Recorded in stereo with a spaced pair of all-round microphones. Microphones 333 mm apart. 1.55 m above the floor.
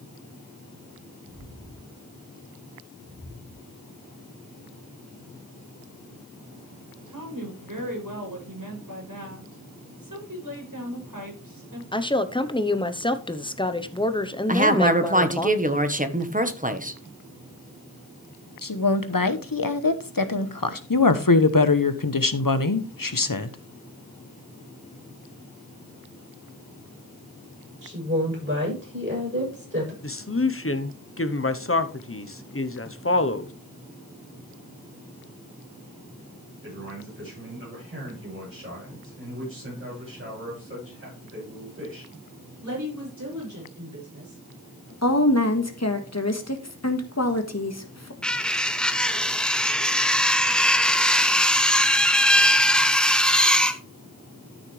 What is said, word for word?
Tom knew very well what he meant by that, so he laid down the pipes and... I shall accompany you myself to the Scottish borders, and I have my reply to give your lordship in the first place. She won't bite, he added, stepping cautiously. You are free to better your condition, Bunny, she said. She won't bite, he added, stepping... The solution given by Socrates is as follows. It reminds the fisherman of a heron he once shot, and which sent out a shower of such half-baked little fish. Letty was diligent in business. All man's characteristics and qualities...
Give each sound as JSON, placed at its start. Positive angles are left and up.
{"t": 1.2, "sound": "footsteps", "side_deg": -35, "distance_m": 5.5}
{"t": 7.1, "sound": "a woman speaking", "side_deg": -70, "distance_m": 7.0}
{"t": 11.9, "sound": "a woman speaking", "side_deg": 15, "distance_m": 0.8}
{"t": 14.5, "sound": "a woman speaking", "side_deg": -25, "distance_m": 1.2}
{"t": 18.6, "sound": "a woman speaking", "side_deg": 75, "distance_m": 1.0}
{"t": 20.9, "sound": "a woman speaking", "side_deg": 75, "distance_m": 0.9}
{"t": 27.8, "sound": "a woman speaking", "side_deg": -35, "distance_m": 8.0}
{"t": 30.0, "sound": "a man speaking", "side_deg": 40, "distance_m": 0.9}
{"t": 36.6, "sound": "a man speaking", "side_deg": -40, "distance_m": 7.5}
{"t": 42.6, "sound": "a woman speaking", "side_deg": -55, "distance_m": 5.0}
{"t": 45.0, "sound": "a woman speaking", "side_deg": 50, "distance_m": 1.4}
{"t": 48.2, "sound": "cutlery clinking", "side_deg": 5, "distance_m": 0.8}